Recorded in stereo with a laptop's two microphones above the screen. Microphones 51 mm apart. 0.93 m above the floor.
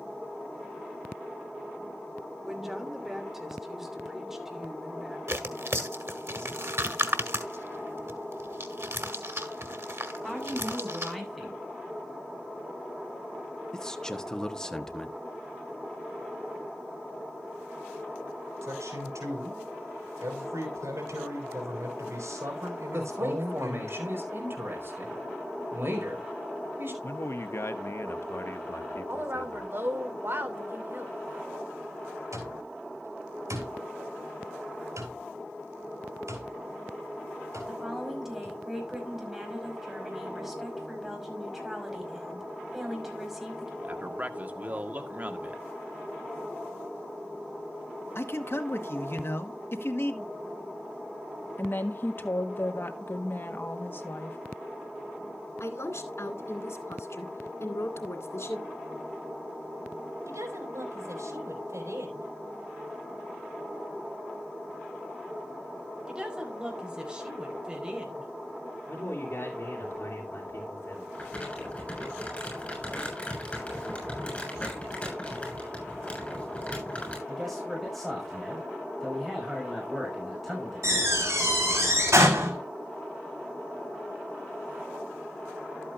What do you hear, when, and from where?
2.4 s a woman speaking: 5° right (ahead or behind), 3 m
5.3 s tearing paper: 60° right (ahead or behind), 1.3 m
10.2 s a woman speaking: centre (ahead or behind), 6.5 m
13.7 s a man speaking: 15° left (ahead or behind), 1.2 m
18.6 s a man speaking: 80° right, 4.5 m
22.9 s a man speaking: 50° right (ahead or behind), 5.5 m
27.0 s a man speaking: 55° left (ahead or behind), 0.7 m
29.1 s a woman speaking: 50° right (ahead or behind), 3 m
32.3 s an alarm clock: 85° right, 4 m
37.7 s a woman speaking: 5° right (ahead or behind), 5 m
43.8 s a man speaking: 30° right (ahead or behind), 1.5 m
48.1 s a man speaking: 50° left (ahead or behind), 1.1 m
51.6 s a woman speaking: 45° left (ahead or behind), 1.4 m
55.6 s a woman speaking: 65° left (ahead or behind), 2 m
60.3 s a woman speaking: 80° right, 4.5 m
66.1 s a woman speaking: 15° right (ahead or behind), 4.5 m
68.9 s a man speaking: 50° left (ahead or behind), 3 m
71.1 s crumpling: 25° left (ahead or behind), 7 m
77.3 s a man speaking: 5° left (ahead or behind), 6.5 m
80.8 s a door slam: 65° right (ahead or behind), 5.5 m